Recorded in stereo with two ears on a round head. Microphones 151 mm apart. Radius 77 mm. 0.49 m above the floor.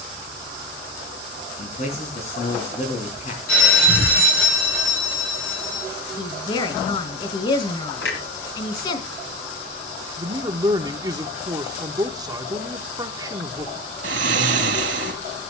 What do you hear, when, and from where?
1.6 s a man speaking: 40° left (ahead or behind), 4 m
3.5 s a bell: 65° left (ahead or behind), 6.5 m
6.2 s a woman speaking: 35° left (ahead or behind), 2.5 m
8.0 s a clunk: 70° left (ahead or behind), 3 m
10.2 s a man speaking: 25° right (ahead or behind), 0.9 m
14.0 s snoring: 70° right (ahead or behind), 1.8 m